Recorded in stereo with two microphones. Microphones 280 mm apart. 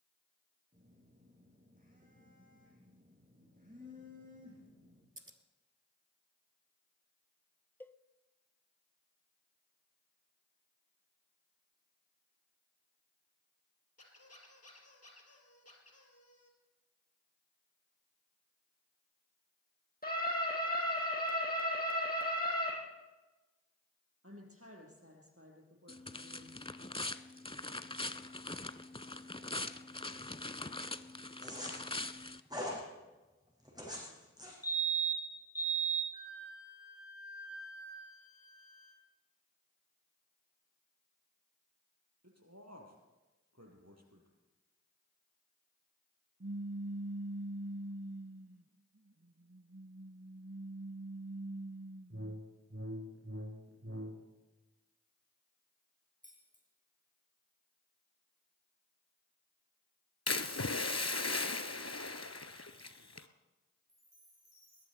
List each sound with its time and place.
0.7 s a phone buzzing: 30° right (ahead or behind), 5 m
5.2 s scissors: 50° right (ahead or behind), 1.4 m
7.8 s a cowbell: 5° left (ahead or behind), 0.6 m
14.0 s a squeak: 60° left (ahead or behind), 2.5 m
20.0 s a scream: 30° left (ahead or behind), 4.5 m
24.2 s a woman speaking: 55° right (ahead or behind), 3.5 m
25.9 s tearing paper: 20° left (ahead or behind), 0.6 m
31.4 s a zipper: 15° right (ahead or behind), 6 m
34.6 s a fire alarm: 5° right (ahead or behind), 5.5 m
36.1 s a flute: 20° right (ahead or behind), 4.5 m
42.2 s a man speaking: 65° right (ahead or behind), 3 m
46.4 s a pop: 55° right (ahead or behind), 0.7 m
52.1 s a whoosh: 55° right (ahead or behind), 2 m
56.2 s keys jangling: 25° right (ahead or behind), 4.5 m
60.3 s a splash: 65° left (ahead or behind), 0.9 m
63.9 s a chime: 45° right (ahead or behind), 4.5 m